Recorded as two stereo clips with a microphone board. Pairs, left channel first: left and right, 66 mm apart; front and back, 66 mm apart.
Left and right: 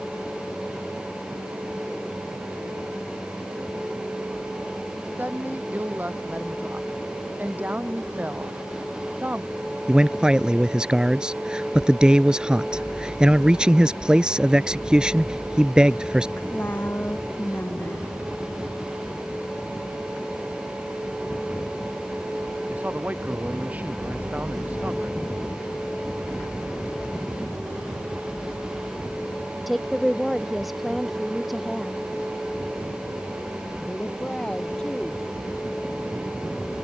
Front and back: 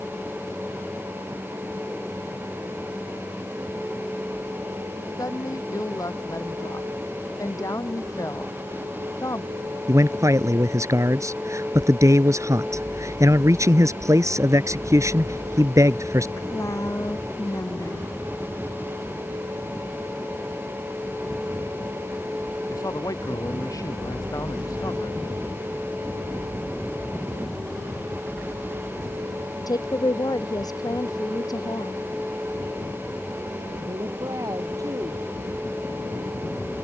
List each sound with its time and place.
5.2 s a woman speaking: 25° right
9.9 s a man speaking: 165° right
16.4 s a woman speaking: 30° left
22.7 s a man speaking: 25° right
29.7 s a woman speaking: straight ahead
33.8 s a woman speaking: 165° left